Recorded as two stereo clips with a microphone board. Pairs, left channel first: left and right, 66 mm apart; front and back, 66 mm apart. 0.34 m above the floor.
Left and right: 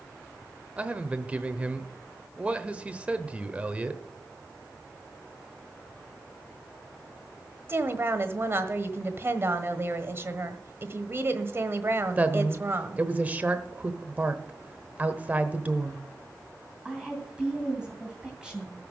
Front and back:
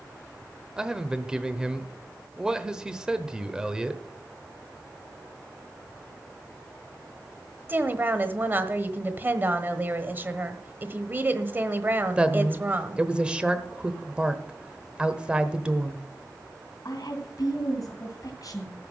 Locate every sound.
0.8 s a man speaking: 120° right, 0.8 m
7.7 s a woman speaking: 130° right, 1.2 m
12.2 s a woman speaking: 120° right, 0.9 m
16.9 s a woman speaking: 5° right, 2.5 m